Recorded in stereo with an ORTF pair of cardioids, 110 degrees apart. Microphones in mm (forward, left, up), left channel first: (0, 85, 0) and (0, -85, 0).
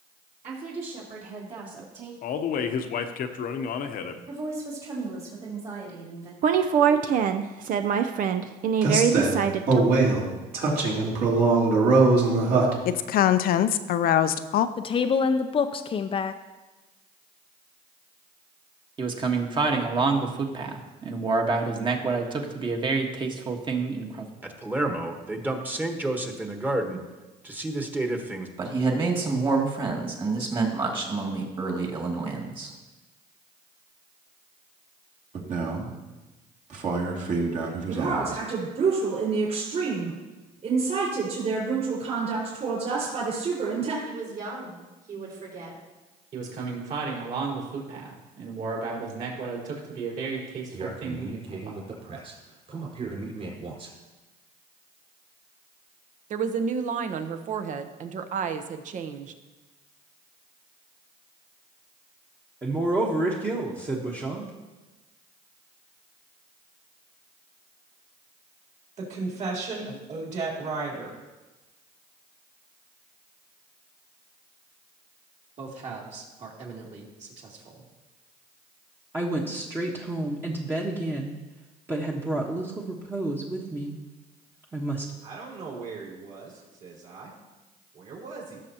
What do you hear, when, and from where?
0.4 s a woman speaking: 60° right, 3.5 m; by 2.1 s 50° right, 3 m
2.2 s a man speaking: 60° left, 1.0 m
4.3 s a woman speaking: 40° right, 3 m
6.4 s a woman speaking: 60° right, 0.6 m
8.8 s a man speaking: 65° right, 3.5 m
12.8 s a woman speaking: 70° left, 0.6 m
14.8 s a woman speaking: 35° left, 0.5 m
19.0 s a man speaking: 30° right, 1.5 m
24.4 s a man speaking: 10° right, 1.3 m
28.6 s a man speaking: 30° right, 2.5 m
35.3 s a man speaking: 50° right, 2.5 m
37.9 s a woman speaking: 40° right, 5 m
44.0 s a woman speaking: 60° right, 5.5 m
46.3 s a man speaking: 55° right, 5 m
50.7 s a man speaking: 40° right, 4.5 m
56.3 s a woman speaking: 50° right, 1.0 m
62.6 s a man speaking: 20° right, 1.3 m
69.0 s a woman speaking: 45° right, 3.5 m
75.6 s a man speaking: 45° right, 2.5 m
79.1 s a woman speaking: 15° right, 1.2 m
85.2 s a man speaking: 55° right, 5 m